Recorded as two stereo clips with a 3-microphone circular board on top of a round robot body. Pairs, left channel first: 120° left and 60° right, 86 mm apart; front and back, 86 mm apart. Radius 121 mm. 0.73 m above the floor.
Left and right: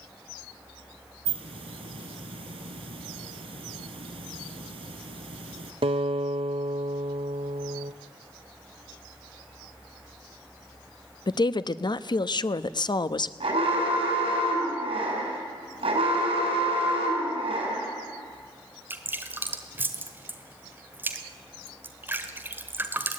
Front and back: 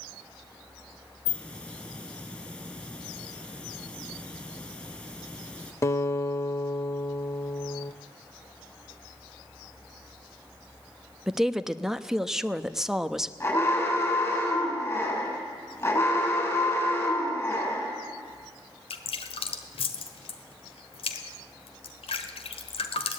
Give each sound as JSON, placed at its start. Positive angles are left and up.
{"t": 1.2, "sound": "a hiss", "azimuth_deg": -75, "distance_m": 3.5}
{"t": 5.8, "sound": "a guitar", "azimuth_deg": -55, "distance_m": 0.6}
{"t": 11.3, "sound": "a woman speaking", "azimuth_deg": 95, "distance_m": 0.8}
{"t": 13.4, "sound": "an alarm", "azimuth_deg": -55, "distance_m": 6.5}
{"t": 18.9, "sound": "dripping", "azimuth_deg": 5, "distance_m": 1.5}